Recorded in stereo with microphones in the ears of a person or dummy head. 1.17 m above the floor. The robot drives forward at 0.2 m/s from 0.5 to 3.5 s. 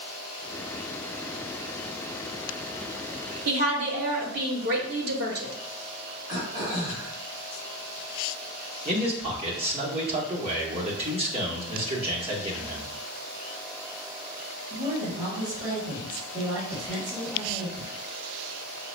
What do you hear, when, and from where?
3.5 s a woman speaking: 50° right (ahead or behind), 0.9 m
6.3 s throat clearing: 25° right (ahead or behind), 1.9 m
8.8 s a man speaking: 25° right (ahead or behind), 0.9 m
14.7 s a woman speaking: 20° right (ahead or behind), 1.6 m